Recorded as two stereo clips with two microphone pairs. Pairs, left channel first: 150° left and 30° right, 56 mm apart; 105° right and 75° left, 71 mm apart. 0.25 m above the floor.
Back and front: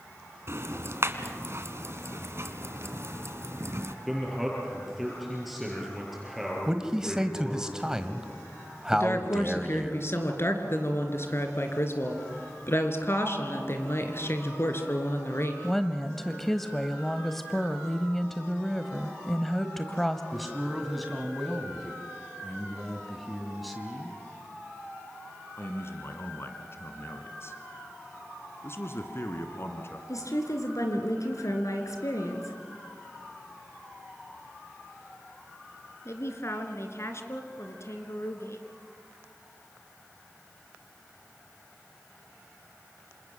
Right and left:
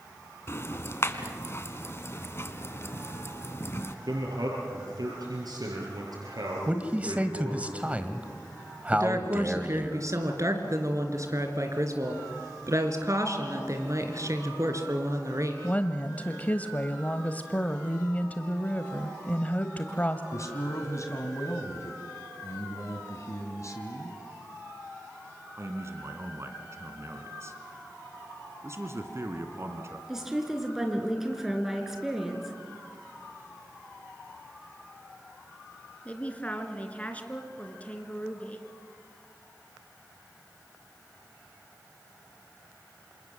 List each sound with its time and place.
0.5 s ticking: 60° right, 1.8 m
4.0 s a man speaking: 60° left, 6.5 m
6.7 s a man speaking: 35° left, 1.4 m
8.9 s a woman speaking: 110° left, 3.5 m
15.6 s a woman speaking: 130° right, 1.0 m
20.3 s a man speaking: 120° right, 2 m
25.6 s a man speaking: 115° left, 2.5 m
30.1 s a woman speaking: 155° left, 4 m
36.0 s a man speaking: 175° right, 3 m